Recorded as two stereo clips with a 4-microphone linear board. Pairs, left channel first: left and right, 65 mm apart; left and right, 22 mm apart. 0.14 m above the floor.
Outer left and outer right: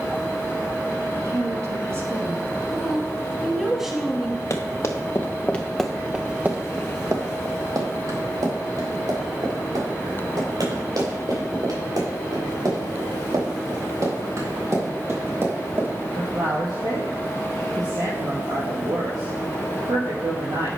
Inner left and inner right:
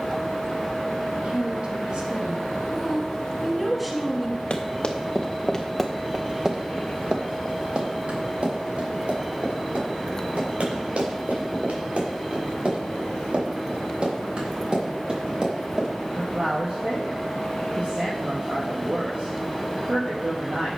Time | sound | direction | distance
1.1 | a woman speaking | 55° right (ahead or behind) | 4 m
2.7 | a woman speaking | 5° right (ahead or behind) | 1.9 m
4.5 | running footsteps | 55° left (ahead or behind) | 2 m
10.6 | running footsteps | 85° right | 5.5 m
16.1 | a woman speaking | 75° right (ahead or behind) | 5 m